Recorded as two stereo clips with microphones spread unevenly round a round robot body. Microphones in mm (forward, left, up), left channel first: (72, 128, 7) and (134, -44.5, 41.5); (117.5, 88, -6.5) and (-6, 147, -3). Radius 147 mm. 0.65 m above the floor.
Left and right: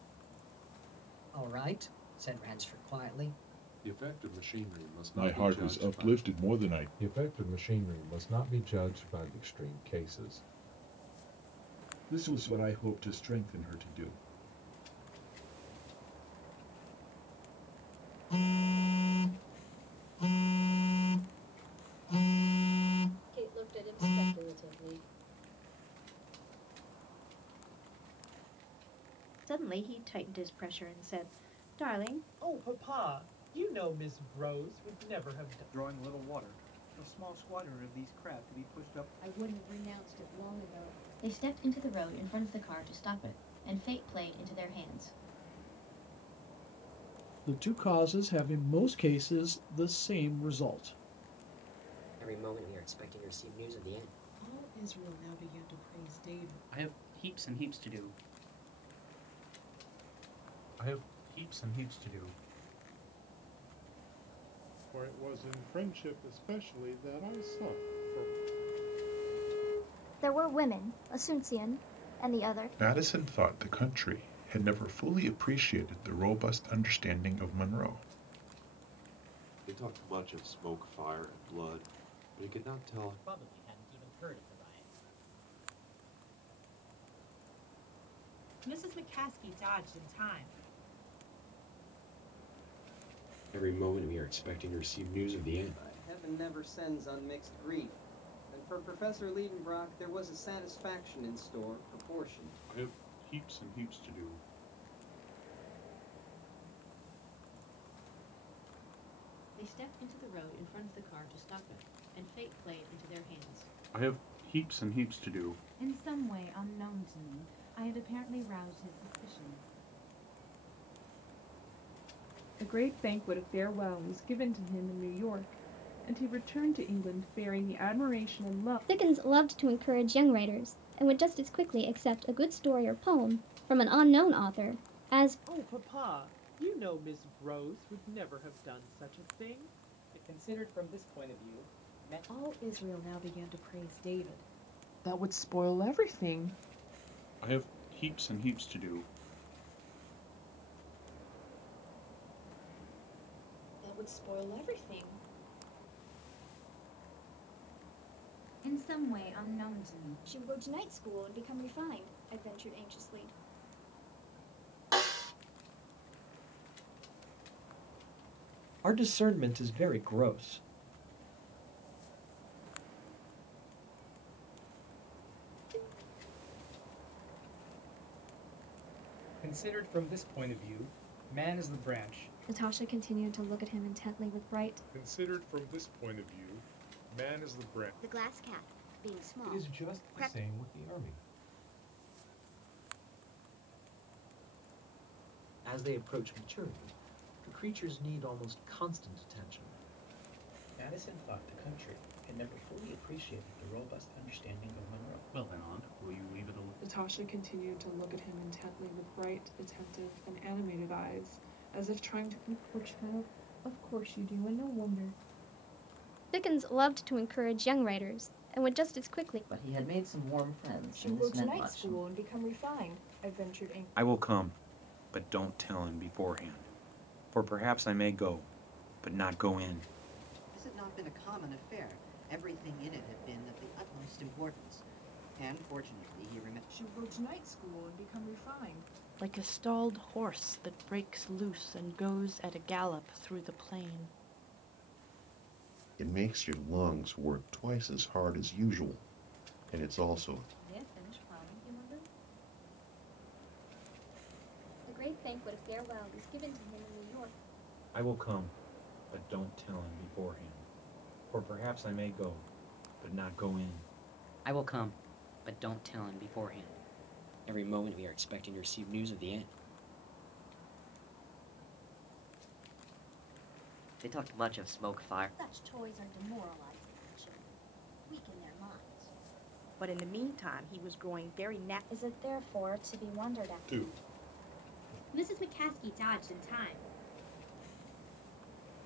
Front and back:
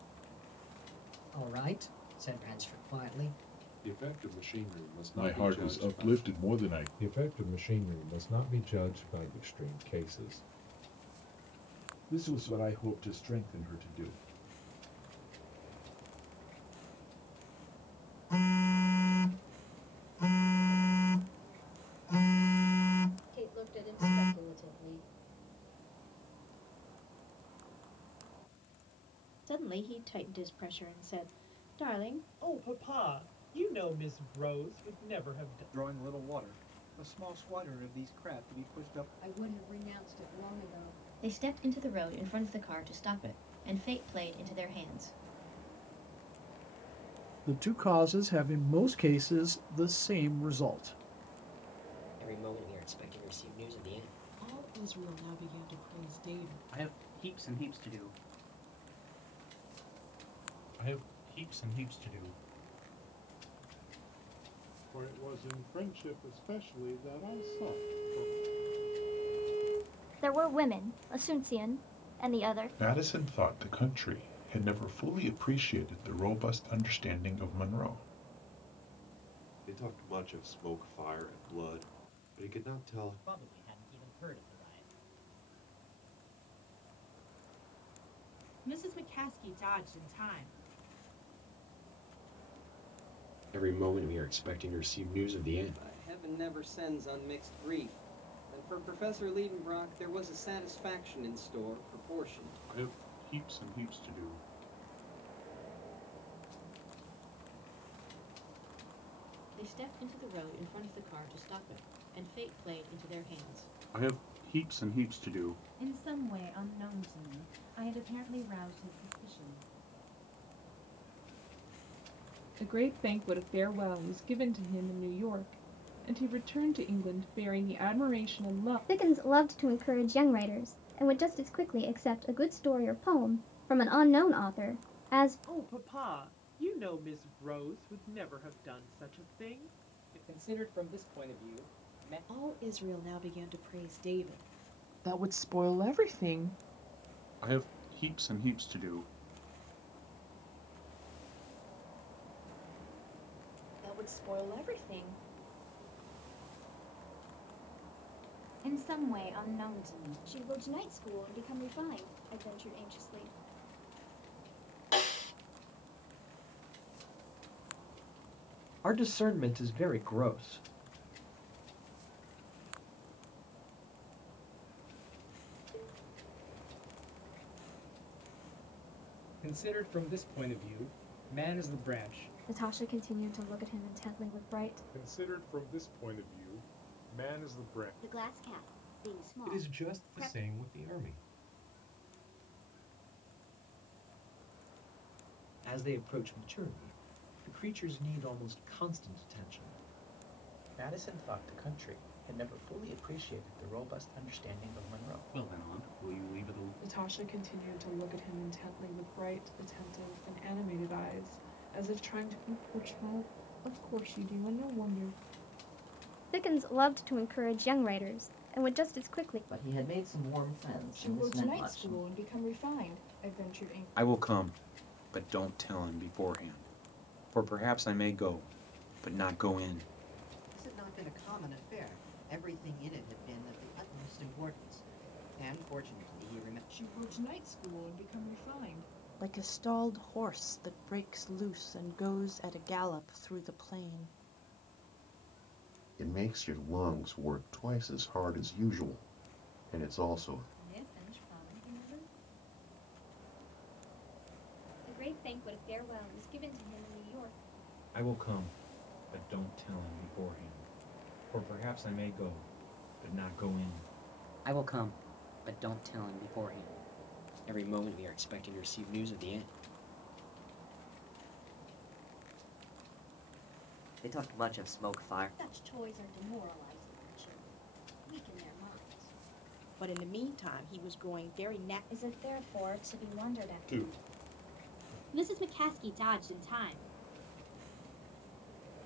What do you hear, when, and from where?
1.3 s a man speaking: 15° right, 4 m
3.8 s a man speaking: 5° right, 1.5 m
5.2 s a man speaking: 20° right, 0.7 m
7.0 s a man speaking: 5° right, 3.5 m
12.1 s a man speaking: 90° right, 0.7 m
18.3 s a phone buzzing: 50° left, 0.9 m
23.3 s a woman speaking: 10° right, 3 m
29.5 s a woman speaking: 20° left, 1.9 m
32.4 s a woman speaking: straight ahead, 3.5 m
35.7 s a man speaking: 140° left, 1.1 m
39.2 s a woman speaking: 20° right, 3 m
41.2 s a woman speaking: 165° left, 1.5 m
47.5 s a man speaking: 90° left, 0.8 m
52.2 s a man speaking: 5° left, 2.5 m
54.4 s a woman speaking: 105° left, 2 m
56.7 s a man speaking: 100° right, 0.8 m
60.8 s a man speaking: straight ahead, 3.5 m
64.9 s a man speaking: 50° right, 0.7 m
67.3 s a violin: 5° left, 2.5 m
70.2 s a woman speaking: 85° left, 0.7 m
72.8 s a man speaking: 55° right, 1.0 m
79.7 s a man speaking: 10° right, 1.8 m
83.3 s a man speaking: 15° right, 3.5 m
88.7 s a woman speaking: 25° right, 3.5 m
93.5 s a man speaking: 125° left, 1.5 m
95.8 s a man speaking: 165° left, 1.2 m
102.7 s a man speaking: 125° left, 1.4 m
109.6 s a woman speaking: 140° left, 1.7 m
113.9 s a man speaking: 160° right, 0.6 m
115.8 s a woman speaking: 165° right, 1.0 m
122.6 s a woman speaking: 160° left, 0.6 m
128.9 s a woman speaking: 50° right, 0.5 m
135.5 s a woman speaking: 115° right, 0.6 m
140.3 s a man speaking: 170° left, 1.1 m
142.3 s a woman speaking: 175° right, 0.9 m
145.1 s a woman speaking: 115° left, 0.5 m
147.4 s a man speaking: 110° left, 0.9 m
153.8 s a woman speaking: 85° left, 1.9 m
158.6 s a woman speaking: 90° left, 1.9 m
160.3 s a woman speaking: 20° right, 1.4 m
164.9 s a snare drum: straight ahead, 3 m
168.8 s a man speaking: 100° right, 0.8 m
175.7 s a cowbell: 40° right, 0.9 m
179.4 s a man speaking: 30° right, 3.5 m
182.5 s a woman speaking: 85° right, 0.9 m
184.9 s a man speaking: 80° right, 0.7 m
188.0 s a woman speaking: 65° right, 0.7 m
189.4 s a man speaking: 170° left, 1.3 m
195.7 s a man speaking: 5° right, 2.5 m
200.8 s a man speaking: 100° left, 2 m
205.3 s a man speaking: 25° right, 3.5 m
206.8 s a woman speaking: 30° right, 2.5 m
212.5 s a woman speaking: 170° right, 0.9 m
216.3 s a woman speaking: 40° left, 0.7 m
219.5 s a man speaking: 40° right, 1.3 m
220.9 s a woman speaking: 30° right, 3.5 m
224.0 s a man speaking: 10° left, 1.0 m
230.6 s a man speaking: 25° right, 2.5 m
236.7 s a woman speaking: 5° left, 3.5 m
239.2 s a woman speaking: 25° left, 0.7 m
246.0 s a man speaking: 65° right, 0.9 m
250.6 s a woman speaking: 15° right, 4 m
254.9 s a woman speaking: straight ahead, 1.9 m
257.9 s a man speaking: 15° right, 2 m
264.4 s a man speaking: 175° right, 0.7 m
267.5 s a man speaking: 15° right, 0.9 m
274.0 s a man speaking: 25° left, 1.3 m
275.4 s a woman speaking: 5° right, 4.5 m
279.8 s a woman speaking: 15° left, 1.1 m
281.9 s a woman speaking: 5° right, 4 m
283.7 s a man speaking: 20° right, 1.7 m
285.1 s a woman speaking: 115° left, 1.9 m